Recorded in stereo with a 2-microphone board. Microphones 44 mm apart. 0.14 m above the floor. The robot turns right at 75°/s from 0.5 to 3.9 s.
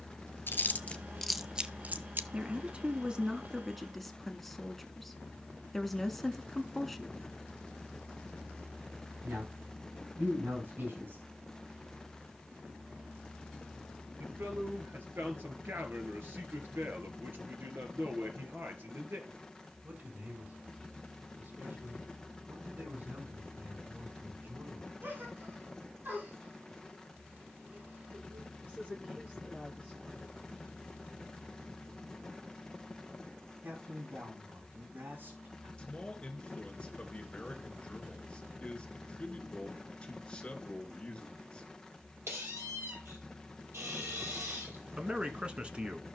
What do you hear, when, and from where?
0.5 s chewing: 55° left (ahead or behind), 0.6 m; by 2.2 s 60° right (ahead or behind), 0.6 m
2.3 s a woman speaking: 25° right (ahead or behind), 1.1 m; by 7.6 s 5° left (ahead or behind), 1.1 m
9.2 s a man speaking: 60° right (ahead or behind), 9.5 m
14.2 s a man speaking: 55° right (ahead or behind), 2 m
19.8 s a man speaking: 50° right (ahead or behind), 5.5 m
25.0 s a gasp: 55° right (ahead or behind), 6 m
28.6 s a woman speaking: 35° right (ahead or behind), 3 m
33.6 s a man speaking: 60° right (ahead or behind), 6.5 m
35.8 s a man speaking: 25° left (ahead or behind), 2 m
42.3 s a squeak: 70° right (ahead or behind), 2.5 m
45.0 s a man speaking: 25° right (ahead or behind), 1.2 m